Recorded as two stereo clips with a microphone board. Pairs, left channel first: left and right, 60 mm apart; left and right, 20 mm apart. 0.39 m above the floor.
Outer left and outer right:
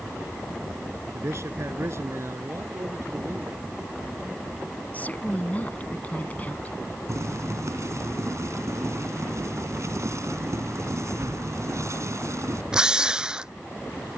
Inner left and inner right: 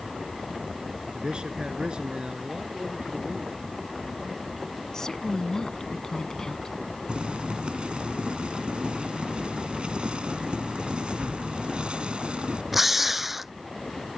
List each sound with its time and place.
1.1 s a man speaking: 45° right (ahead or behind)
4.9 s a woman speaking: 30° left (ahead or behind)
7.1 s boiling: 55° right (ahead or behind)
12.7 s a drill: 10° right (ahead or behind)